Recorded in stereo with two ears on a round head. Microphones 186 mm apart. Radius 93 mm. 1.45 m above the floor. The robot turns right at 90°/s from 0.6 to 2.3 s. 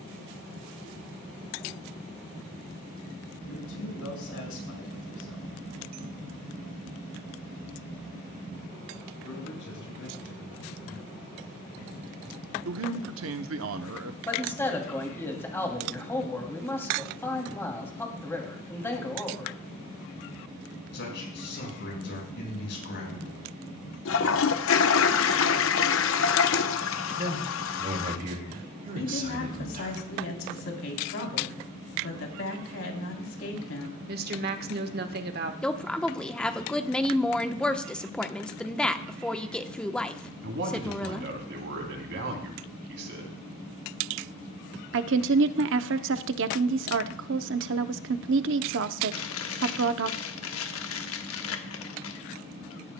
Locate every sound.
3.5 s a man speaking: 75° left (ahead or behind), 5.5 m
9.2 s a man speaking: 70° left (ahead or behind), 7.5 m
12.7 s a man speaking: 70° right (ahead or behind), 0.7 m
14.3 s a man speaking: 10° left (ahead or behind), 2.5 m
20.9 s a man speaking: 60° left (ahead or behind), 6 m
24.1 s a toilet flushing: 70° left (ahead or behind), 0.7 m
27.2 s a man speaking: 40° right (ahead or behind), 2 m
28.9 s a woman speaking: 75° left (ahead or behind), 3.5 m
34.1 s a woman speaking: 50° right (ahead or behind), 1.3 m
35.6 s a woman speaking: 5° left (ahead or behind), 0.9 m
40.4 s a man speaking: 60° right (ahead or behind), 3 m
44.9 s a woman speaking: 65° right (ahead or behind), 0.6 m
49.1 s chewing: 75° left (ahead or behind), 1.2 m